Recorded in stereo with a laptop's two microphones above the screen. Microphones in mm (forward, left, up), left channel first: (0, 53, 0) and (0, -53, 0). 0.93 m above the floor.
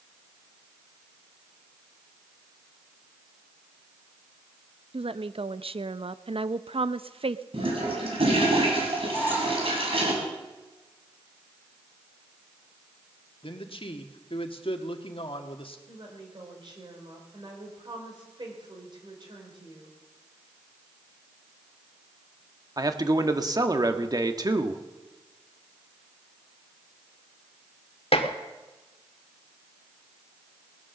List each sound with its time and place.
4.9 s a woman speaking: 65° right (ahead or behind), 0.5 m
7.5 s a toilet flushing: 70° right (ahead or behind), 3.5 m
9.1 s a squeak: 20° right (ahead or behind), 6.5 m
13.4 s a man speaking: 60° left (ahead or behind), 1.6 m
15.9 s a woman speaking: 50° right (ahead or behind), 3 m
22.8 s a man speaking: 40° right (ahead or behind), 1.4 m
28.1 s dishes clattering: 70° left (ahead or behind), 1.5 m